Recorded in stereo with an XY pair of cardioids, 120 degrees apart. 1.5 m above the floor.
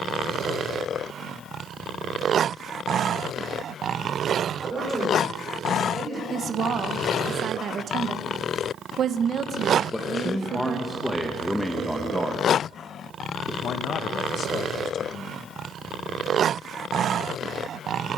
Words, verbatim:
His wall, beside that rotunda, was mildew. But two armed slaves remained on guard. Why not erect a slave?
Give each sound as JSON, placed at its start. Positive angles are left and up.
{"t": 4.6, "sound": "a man speaking", "azimuth_deg": -30, "distance_m": 4.5}
{"t": 6.3, "sound": "a woman speaking", "azimuth_deg": -50, "distance_m": 1.8}
{"t": 9.9, "sound": "a man speaking", "azimuth_deg": 5, "distance_m": 1.7}
{"t": 13.6, "sound": "a man speaking", "azimuth_deg": 50, "distance_m": 1.4}